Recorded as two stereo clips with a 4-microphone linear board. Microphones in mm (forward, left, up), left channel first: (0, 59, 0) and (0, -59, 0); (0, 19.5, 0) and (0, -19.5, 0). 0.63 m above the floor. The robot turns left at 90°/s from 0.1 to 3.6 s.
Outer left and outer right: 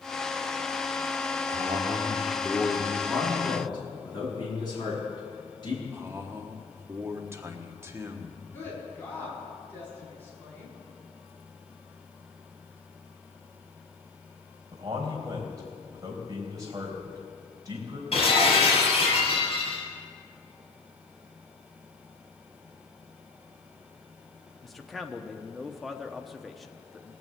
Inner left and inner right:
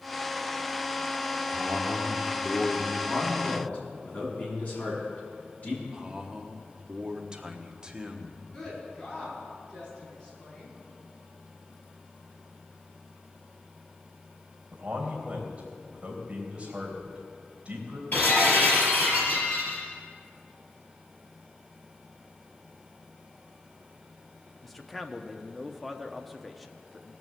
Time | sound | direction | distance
1.5 | a man speaking | 80° right | 1.4 m
3.0 | a man speaking | 20° right (ahead or behind) | 6.5 m
5.9 | a man speaking | 20° right (ahead or behind) | 1.2 m
8.5 | a woman speaking | 20° left (ahead or behind) | 6 m
14.7 | a man speaking | 30° right (ahead or behind) | 3.5 m
18.1 | breaking glass | 50° left (ahead or behind) | 6 m
24.6 | a man speaking | centre (ahead or behind) | 0.8 m